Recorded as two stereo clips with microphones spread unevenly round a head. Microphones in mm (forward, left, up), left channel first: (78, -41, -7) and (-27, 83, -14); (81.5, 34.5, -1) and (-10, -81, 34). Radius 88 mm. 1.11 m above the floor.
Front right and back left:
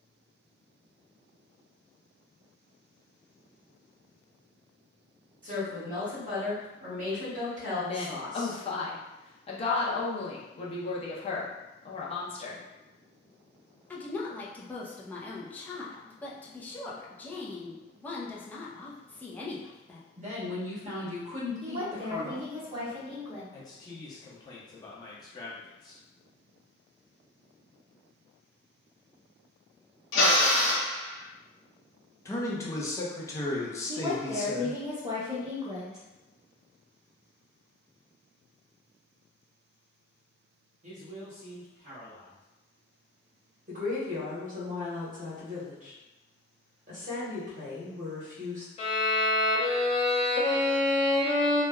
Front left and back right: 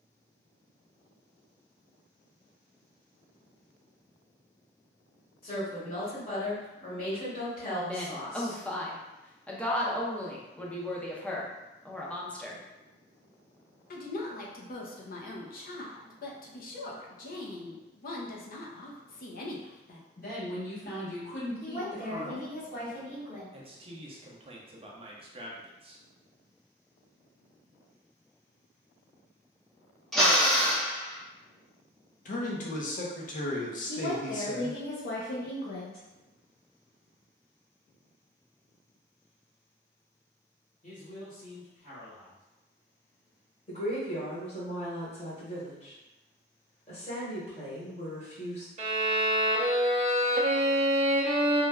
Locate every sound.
5.4 s a woman speaking: 90° left, 1.5 m
7.8 s a woman speaking: 10° right, 0.6 m
13.9 s a woman speaking: 30° left, 0.6 m
20.2 s a woman speaking: 80° left, 1.5 m
21.6 s a woman speaking: 75° left, 1.1 m
23.5 s a man speaking: 95° right, 0.6 m
30.1 s a drill: 35° right, 0.9 m
32.2 s a man speaking: 25° left, 0.7 m
33.9 s a woman speaking: 65° left, 0.5 m
40.8 s a man speaking: 90° left, 0.8 m
43.7 s a woman speaking: 95° left, 1.3 m
48.8 s a violin: 95° right, 0.6 m